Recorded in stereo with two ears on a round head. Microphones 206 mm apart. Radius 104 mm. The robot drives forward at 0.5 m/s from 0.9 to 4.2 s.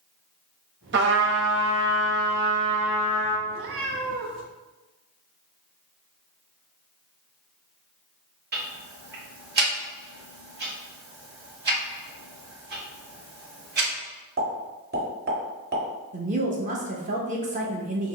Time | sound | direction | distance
0.9 | a trumpet | 50° right (ahead or behind) | 0.7 m
3.5 | a cat meowing | 55° right (ahead or behind) | 0.8 m
8.5 | ticking | 45° right (ahead or behind) | 1.4 m
14.4 | a pop | 45° right (ahead or behind) | 1.1 m
16.1 | a woman speaking | 35° right (ahead or behind) | 0.9 m